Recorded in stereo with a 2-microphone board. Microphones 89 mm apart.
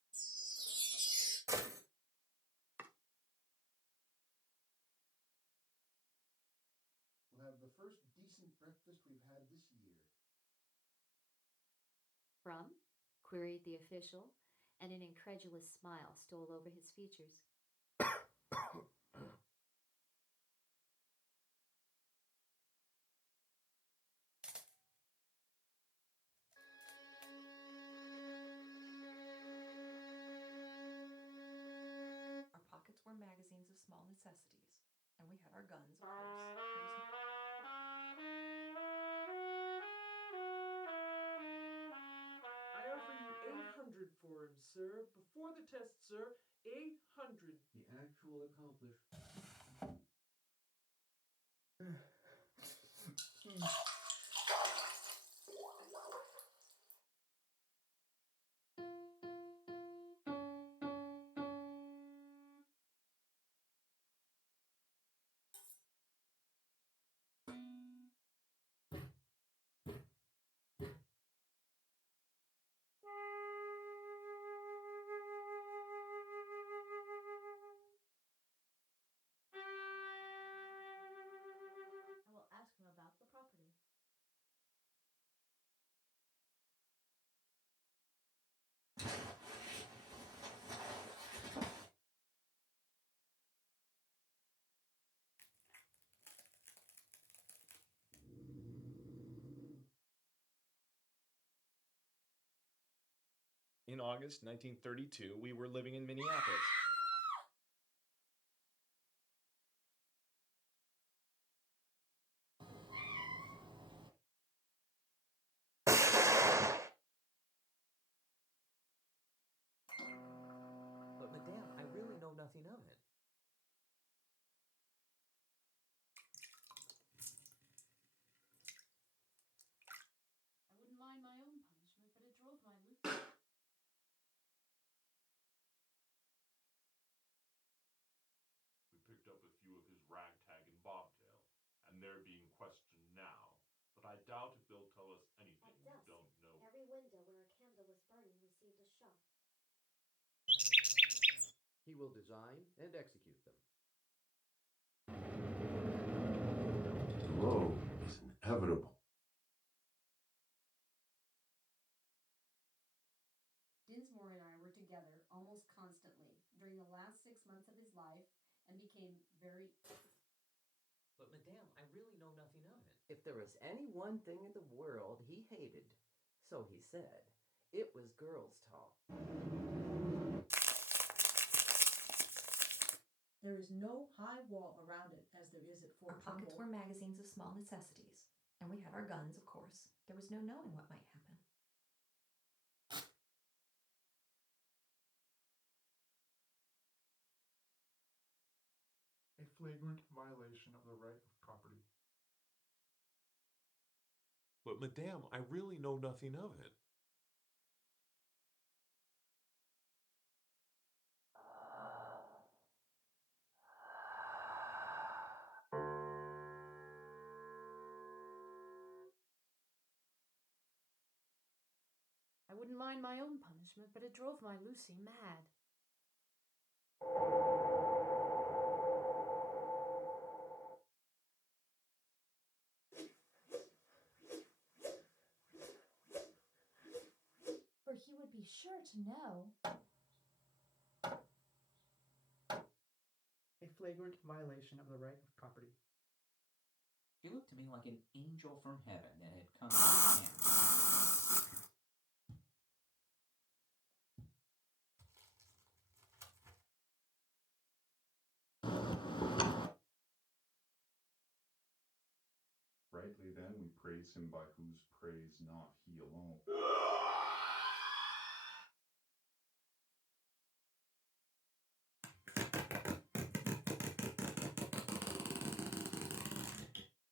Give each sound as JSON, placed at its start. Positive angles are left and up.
{"t": 0.1, "sound": "a chime", "side_deg": -60, "distance_m": 3.0}
{"t": 1.5, "sound": "a gunshot", "side_deg": -35, "distance_m": 2.0}
{"t": 2.8, "sound": "chopping", "side_deg": -20, "distance_m": 1.2}
{"t": 7.3, "sound": "a man speaking", "side_deg": -50, "distance_m": 4.5}
{"t": 12.4, "sound": "a woman speaking", "side_deg": 20, "distance_m": 1.2}
{"t": 18.0, "sound": "a cough", "side_deg": 20, "distance_m": 0.8}
{"t": 24.4, "sound": "a camera shutter", "side_deg": -10, "distance_m": 1.6}
{"t": 26.6, "sound": "a violin", "side_deg": 45, "distance_m": 1.0}
{"t": 32.5, "sound": "a woman speaking", "side_deg": -5, "distance_m": 2.0}
{"t": 36.0, "sound": "a trumpet", "side_deg": 75, "distance_m": 1.9}
{"t": 42.7, "sound": "a woman speaking", "side_deg": 5, "distance_m": 3.5}
{"t": 47.7, "sound": "a man speaking", "side_deg": -40, "distance_m": 5.0}
{"t": 49.1, "sound": "a drawer", "side_deg": 5, "distance_m": 1.3}
{"t": 51.8, "sound": "crying", "side_deg": -45, "distance_m": 1.2}
{"t": 53.2, "sound": "a splash", "side_deg": -65, "distance_m": 2.5}
{"t": 58.8, "sound": "a piano", "side_deg": 75, "distance_m": 0.9}
{"t": 60.3, "sound": "a piano", "side_deg": -25, "distance_m": 6.5}
{"t": 65.5, "sound": "cutlery clinking", "side_deg": 70, "distance_m": 1.4}
{"t": 67.5, "sound": "dishes clattering", "side_deg": -60, "distance_m": 6.0}
{"t": 68.9, "sound": "a thud", "side_deg": 75, "distance_m": 3.0}
{"t": 73.0, "sound": "a flute", "side_deg": -25, "distance_m": 0.9}
{"t": 79.5, "sound": "a trumpet", "side_deg": -20, "distance_m": 5.5}
{"t": 82.2, "sound": "a woman speaking", "side_deg": -35, "distance_m": 5.5}
{"t": 89.0, "sound": "crumpling", "side_deg": -45, "distance_m": 5.5}
{"t": 95.4, "sound": "a crack", "side_deg": 25, "distance_m": 1.5}
{"t": 98.1, "sound": "snoring", "side_deg": -50, "distance_m": 1.4}
{"t": 103.9, "sound": "a man speaking", "side_deg": -5, "distance_m": 1.1}
{"t": 106.2, "sound": "a scream", "side_deg": -25, "distance_m": 6.5}
{"t": 112.6, "sound": "a cat meowing", "side_deg": -70, "distance_m": 1.5}
{"t": 115.9, "sound": "an explosion", "side_deg": -35, "distance_m": 0.7}
{"t": 119.9, "sound": "a microwave", "side_deg": 70, "distance_m": 3.0}
{"t": 121.2, "sound": "a man speaking", "side_deg": -40, "distance_m": 1.1}
{"t": 126.2, "sound": "dripping", "side_deg": -25, "distance_m": 0.7}
{"t": 130.7, "sound": "a woman speaking", "side_deg": -55, "distance_m": 6.5}
{"t": 133.0, "sound": "a pop", "side_deg": -10, "distance_m": 5.5}
{"t": 138.9, "sound": "a man speaking", "side_deg": -20, "distance_m": 4.0}
{"t": 145.6, "sound": "a woman speaking", "side_deg": -35, "distance_m": 6.5}
{"t": 150.5, "sound": "a bird", "side_deg": -15, "distance_m": 0.5}
{"t": 151.9, "sound": "a man speaking", "side_deg": 15, "distance_m": 0.9}
{"t": 155.1, "sound": "a sliding door", "side_deg": -15, "distance_m": 0.7}
{"t": 157.1, "sound": "a man speaking", "side_deg": 10, "distance_m": 3.5}
{"t": 163.9, "sound": "a woman speaking", "side_deg": -55, "distance_m": 3.5}
{"t": 169.8, "sound": "a gunshot", "side_deg": -15, "distance_m": 4.0}
{"t": 171.2, "sound": "a man speaking", "side_deg": -10, "distance_m": 5.5}
{"t": 173.1, "sound": "a woman speaking", "side_deg": -35, "distance_m": 1.1}
{"t": 179.1, "sound": "a sliding door", "side_deg": -30, "distance_m": 5.5}
{"t": 180.5, "sound": "crumpling", "side_deg": -25, "distance_m": 0.6}
{"t": 183.4, "sound": "a woman speaking", "side_deg": -65, "distance_m": 4.5}
{"t": 186.1, "sound": "a woman speaking", "side_deg": 5, "distance_m": 2.0}
{"t": 192.9, "sound": "tearing paper", "side_deg": -60, "distance_m": 1.3}
{"t": 199.4, "sound": "a man speaking", "side_deg": 20, "distance_m": 3.5}
{"t": 204.7, "sound": "a man speaking", "side_deg": 0, "distance_m": 1.0}
{"t": 211.3, "sound": "breathing", "side_deg": -30, "distance_m": 0.8}
{"t": 215.7, "sound": "a piano", "side_deg": -5, "distance_m": 2.5}
{"t": 222.5, "sound": "a woman speaking", "side_deg": -30, "distance_m": 1.3}
{"t": 227.0, "sound": "a whoosh", "side_deg": 30, "distance_m": 1.7}
{"t": 232.9, "sound": "a whoosh", "side_deg": 30, "distance_m": 1.4}
{"t": 237.9, "sound": "a woman speaking", "side_deg": -55, "distance_m": 2.0}
{"t": 239.6, "sound": "hammering", "side_deg": -55, "distance_m": 1.9}
{"t": 243.6, "sound": "a man speaking", "side_deg": 20, "distance_m": 1.6}
{"t": 247.2, "sound": "a man speaking", "side_deg": 70, "distance_m": 3.0}
{"t": 249.7, "sound": "a splash", "side_deg": 30, "distance_m": 0.8}
{"t": 252.3, "sound": "a thud", "side_deg": -60, "distance_m": 4.0}
{"t": 255.0, "sound": "sawing", "side_deg": -30, "distance_m": 1.9}
{"t": 258.6, "sound": "a bell", "side_deg": 75, "distance_m": 1.3}
{"t": 262.9, "sound": "a man speaking", "side_deg": 20, "distance_m": 3.0}
{"t": 266.5, "sound": "a shout", "side_deg": -40, "distance_m": 5.0}
{"t": 272.0, "sound": "a zipper", "side_deg": -30, "distance_m": 1.7}